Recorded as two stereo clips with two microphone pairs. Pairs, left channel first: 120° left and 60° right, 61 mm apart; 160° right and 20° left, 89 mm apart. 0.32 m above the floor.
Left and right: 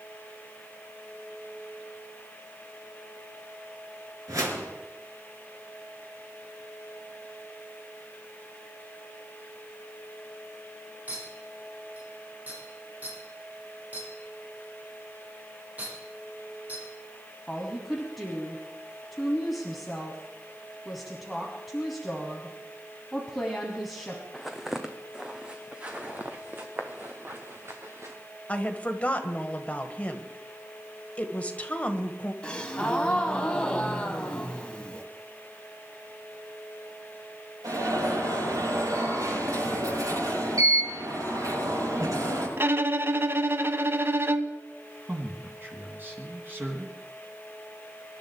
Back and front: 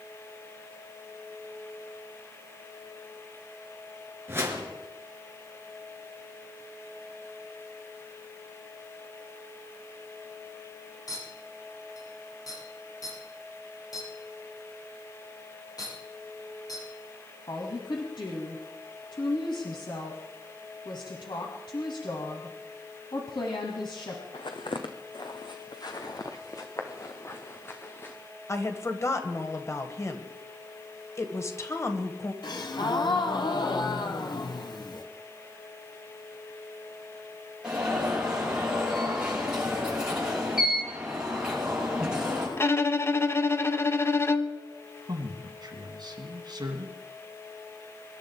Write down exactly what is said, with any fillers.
All he could do to amuse himself was to talk to his dog or play on his shepherd. I had forgotten all about him. It was Tom who called. Ah.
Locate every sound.
4.3 s a whoosh: 45° right, 3.5 m
11.1 s a clink: 120° right, 8.5 m
17.5 s a woman speaking: 150° right, 2 m
24.3 s footsteps: 155° right, 1.8 m; by 28.1 s 95° right, 2.5 m
28.5 s a woman speaking: 170° left, 1.5 m
32.4 s a gasp: 170° right, 1.6 m
37.6 s an alarm: 65° right, 9.5 m
42.6 s a violin: 105° right, 0.8 m
45.1 s a man speaking: 10° right, 3 m